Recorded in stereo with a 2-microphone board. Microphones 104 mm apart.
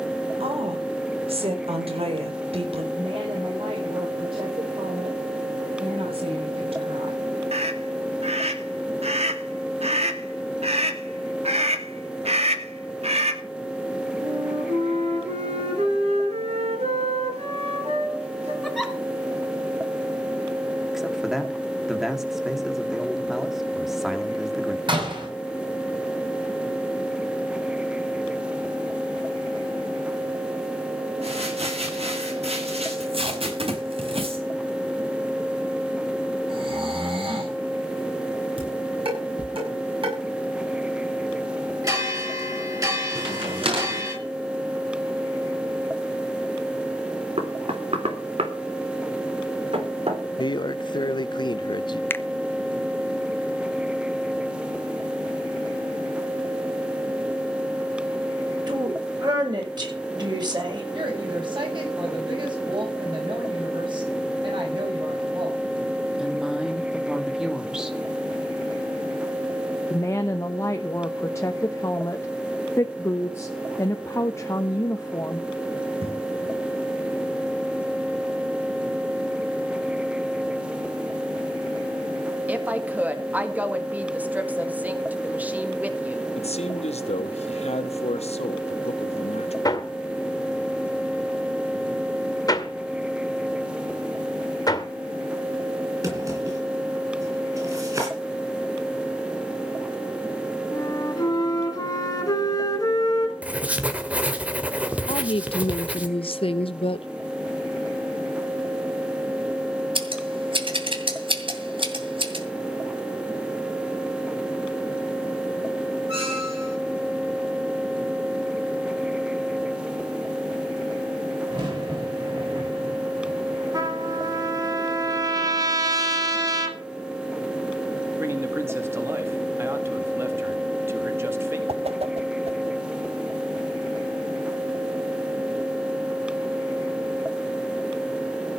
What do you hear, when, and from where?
0.4 s a woman speaking: 65° right (ahead or behind), 4 m
2.9 s a woman speaking: 55° right (ahead or behind), 5 m
5.8 s a woman speaking: 60° right (ahead or behind), 8 m
7.5 s a scream: 80° right, 2.5 m
14.2 s a flute: 75° right (ahead or behind), 5 m
18.6 s a giggle: centre (ahead or behind), 3.5 m
20.9 s a man speaking: 5° right (ahead or behind), 2 m
24.9 s a door slam: 50° right (ahead or behind), 5.5 m
31.2 s crumpling: 75° right (ahead or behind), 7.5 m
32.9 s tape being pulled: 60° right (ahead or behind), 4.5 m
36.5 s snoring: 55° right (ahead or behind), 6 m
38.6 s dishes clattering: 55° right (ahead or behind), 7 m
41.8 s a bell: 30° right (ahead or behind), 6 m
43.1 s a crack: 55° right (ahead or behind), 6.5 m
47.4 s knocking: 70° right (ahead or behind), 3 m
50.4 s a man speaking: 45° left (ahead or behind), 0.6 m
52.1 s a finger snap: 20° left (ahead or behind), 0.5 m
58.7 s a woman speaking: 45° right (ahead or behind), 6 m
60.9 s a woman speaking: 50° right (ahead or behind), 6.5 m
66.2 s a woman speaking: 5° right (ahead or behind), 2.5 m
69.9 s a woman speaking: 25° left (ahead or behind), 1.0 m
76.0 s an explosion: 60° right (ahead or behind), 4.5 m
82.5 s a woman speaking: 15° right (ahead or behind), 1.9 m
86.3 s a man speaking: 80° left, 1.4 m
89.7 s hammering: 35° left (ahead or behind), 2 m
96.0 s a drawer: 30° right (ahead or behind), 7.5 m
100.7 s a flute: 35° left (ahead or behind), 3.5 m
103.4 s writing: 15° right (ahead or behind), 1.7 m
105.1 s a woman speaking: 60° left (ahead or behind), 0.9 m
110.0 s scissors: 55° right (ahead or behind), 2.5 m
116.1 s a squeak: 55° right (ahead or behind), 10 m
121.5 s a crack: 45° right (ahead or behind), 9 m
123.7 s a trumpet: 35° right (ahead or behind), 2.5 m
128.2 s a man speaking: 25° right (ahead or behind), 2.0 m
131.7 s a whoosh: 75° right (ahead or behind), 0.6 m